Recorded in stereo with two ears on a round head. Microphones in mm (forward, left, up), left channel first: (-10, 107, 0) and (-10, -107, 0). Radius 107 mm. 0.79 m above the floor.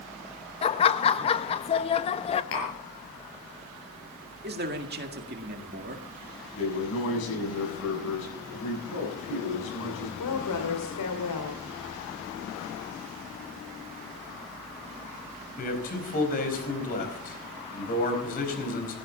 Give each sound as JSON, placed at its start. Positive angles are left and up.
{"t": 0.6, "sound": "laughter", "side_deg": 25, "distance_m": 0.7}
{"t": 2.5, "sound": "tapping", "side_deg": 60, "distance_m": 6.5}
{"t": 4.4, "sound": "a man speaking", "side_deg": -45, "distance_m": 1.9}
{"t": 6.6, "sound": "a man speaking", "side_deg": 65, "distance_m": 8.0}
{"t": 10.2, "sound": "a woman speaking", "side_deg": 75, "distance_m": 2.5}
{"t": 15.6, "sound": "a man speaking", "side_deg": 35, "distance_m": 4.5}